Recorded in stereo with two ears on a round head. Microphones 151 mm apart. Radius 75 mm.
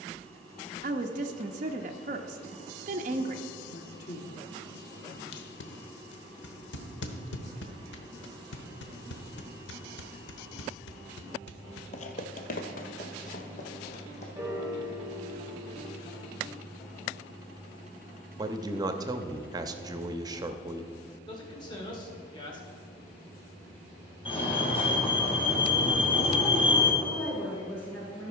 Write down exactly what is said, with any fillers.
I was disconcerted at first, then angry. Why did you not tell me? Asked Julia sharply. Does it concern us? He asked.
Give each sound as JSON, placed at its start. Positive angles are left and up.
{"t": 0.8, "sound": "a woman speaking", "side_deg": -45, "distance_m": 0.7}
{"t": 3.7, "sound": "a man speaking", "side_deg": 45, "distance_m": 1.5}
{"t": 5.3, "sound": "tape being pulled", "side_deg": 75, "distance_m": 1.0}
{"t": 11.9, "sound": "footsteps", "side_deg": 45, "distance_m": 1.0}
{"t": 14.3, "sound": "a piano", "side_deg": -20, "distance_m": 1.3}
{"t": 18.4, "sound": "a man speaking", "side_deg": -25, "distance_m": 0.7}
{"t": 21.3, "sound": "a man speaking", "side_deg": 25, "distance_m": 2.0}
{"t": 24.2, "sound": "a fire alarm", "side_deg": 30, "distance_m": 2.5}
{"t": 27.0, "sound": "a woman speaking", "side_deg": 15, "distance_m": 3.0}